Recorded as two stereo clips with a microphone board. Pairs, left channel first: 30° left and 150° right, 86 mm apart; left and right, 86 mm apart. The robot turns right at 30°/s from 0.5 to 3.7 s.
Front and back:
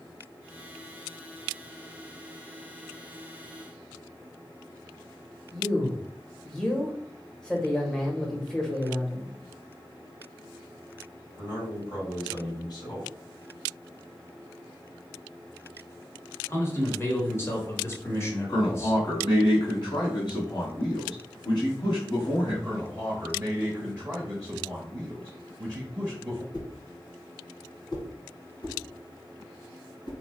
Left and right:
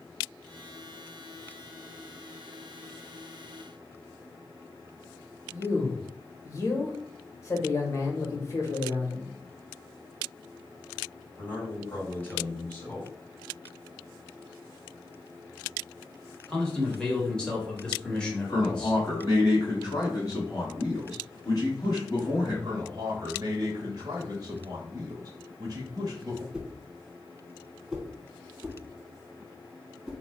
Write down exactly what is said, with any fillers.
You, you, said the young man, looking fearfully around him. Bernard will probably tell you himself. Coniston availed himself of this permission at Colonel once. Hawker made a contrivance upon wheels, which he pushed before him. Colonel Hawker made a contrivance upon wheels, which he pushed before him.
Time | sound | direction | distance
5.5 | a man speaking | 105° left | 1.1 m
11.4 | a man speaking | 30° left | 2 m
16.5 | a man speaking | 20° left | 1.1 m
18.5 | a man speaking | 50° left | 1.6 m
22.6 | a man speaking | 100° right | 1.2 m
26.5 | a whoosh | 5° right | 1.0 m